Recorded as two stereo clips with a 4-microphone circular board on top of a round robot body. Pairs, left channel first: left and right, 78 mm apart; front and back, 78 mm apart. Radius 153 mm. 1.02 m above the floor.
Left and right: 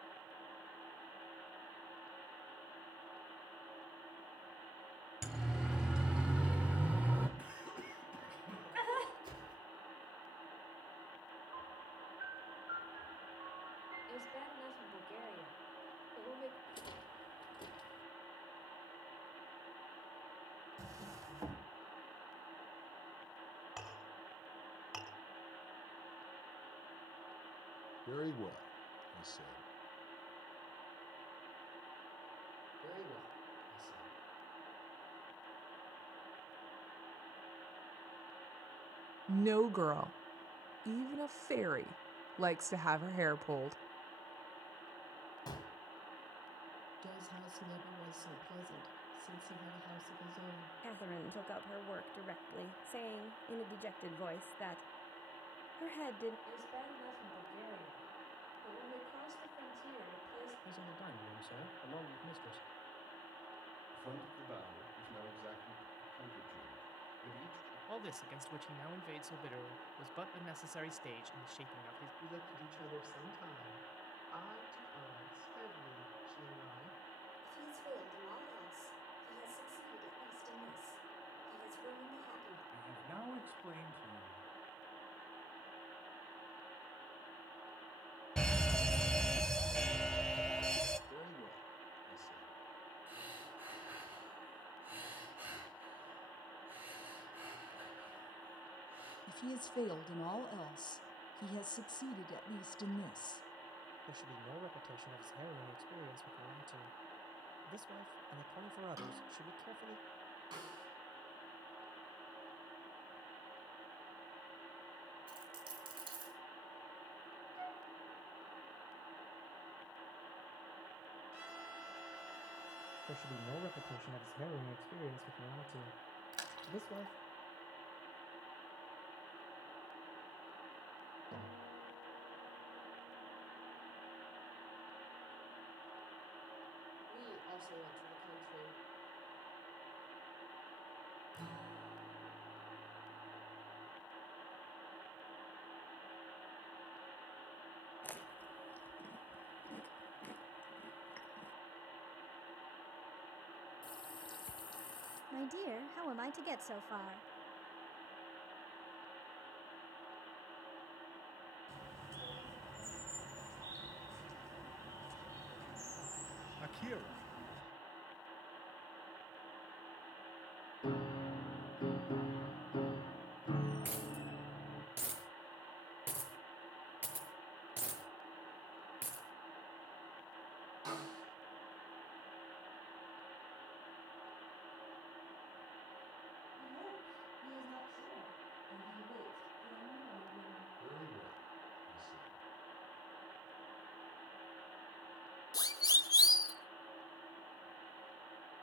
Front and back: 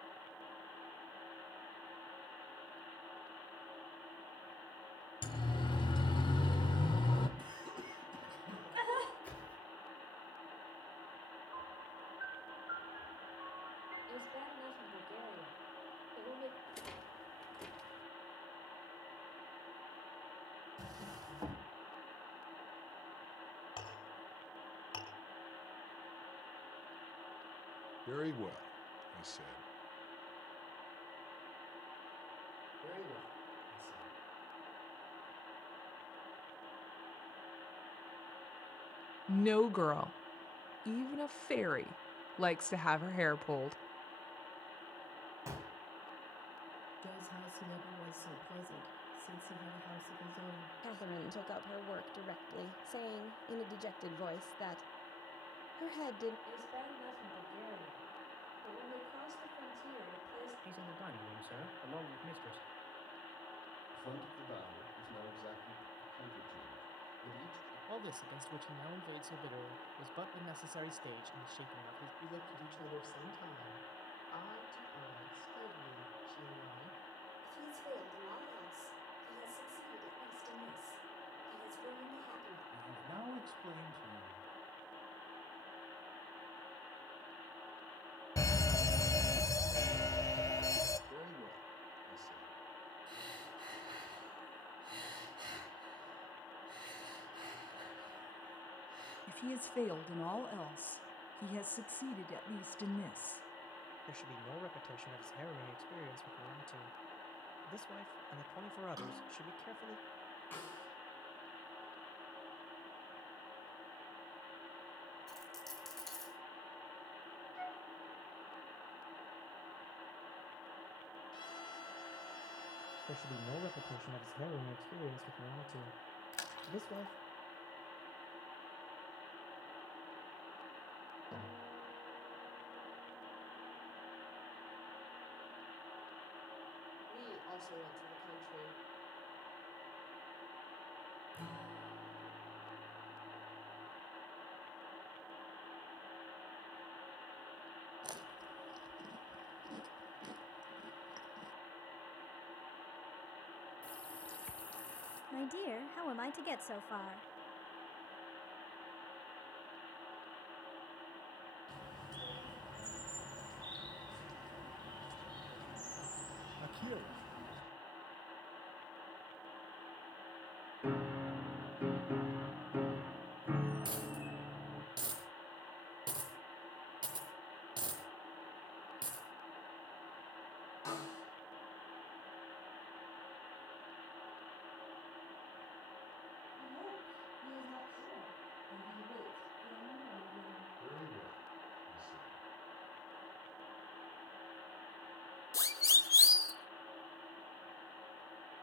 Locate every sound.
5.2 s a siren: 5° right, 3 m; by 7.3 s 20° right, 4 m
7.4 s laughter: 165° right, 7 m
9.2 s a whoosh: 70° right, 4.5 m
11.5 s a piano: 125° right, 7 m
14.1 s a woman speaking: 175° right, 5 m
16.7 s a rattle: 85° left, 3 m
20.8 s a drawer: 140° right, 2 m
23.8 s a clink: 5° right, 6 m
28.1 s a man speaking: 95° left, 0.9 m
32.8 s a man speaking: 115° right, 4 m
39.3 s a woman speaking: 75° right, 0.6 m
45.5 s a gunshot: 125° left, 1.8 m
47.0 s a woman speaking: 65° right, 2.0 m
50.8 s a woman speaking: 25° left, 0.8 m
56.5 s a woman speaking: 135° right, 6.5 m
60.6 s a man speaking: 110° left, 2.5 m
63.9 s a man speaking: 20° right, 8 m
67.9 s a man speaking: 175° right, 0.9 m
72.2 s a woman speaking: 15° right, 3 m
77.4 s a woman speaking: 140° right, 5 m
82.7 s a man speaking: 155° right, 2.5 m
88.4 s a fire alarm: 10° left, 1.9 m
91.1 s a man speaking: 140° left, 1.8 m
93.1 s breathing: 155° right, 10 m
99.3 s a woman speaking: 70° left, 1.4 m
104.1 s a man speaking: 80° right, 1.0 m
109.0 s a snare drum: 140° right, 9.5 m
110.5 s a snare drum: 65° right, 8.5 m
115.3 s a dropped coin: 85° right, 4 m
117.5 s a flute: 100° right, 4 m
121.3 s a trumpet: 25° right, 8 m
123.1 s a man speaking: 30° left, 1.0 m
126.3 s a splash: 55° right, 4.5 m
131.3 s a guitar: 95° right, 9.5 m
137.1 s a woman speaking: 85° right, 4.5 m
141.3 s a guitar: 110° right, 5 m
148.0 s chewing: 160° left, 1.2 m
153.8 s a running tap: 75° left, 0.6 m
155.3 s a woman speaking: 55° right, 0.6 m
161.7 s a bird: 145° right, 6.5 m
166.6 s a man speaking: 175° right, 0.7 m
170.8 s a piano: 115° left, 1.1 m
173.8 s a dropped coin: 155° right, 7 m
180.8 s a snare drum: 50° right, 6.5 m
186.6 s a woman speaking: 110° right, 9.5 m
190.8 s a man speaking: 105° right, 6 m
195.5 s a siren: 50° left, 3 m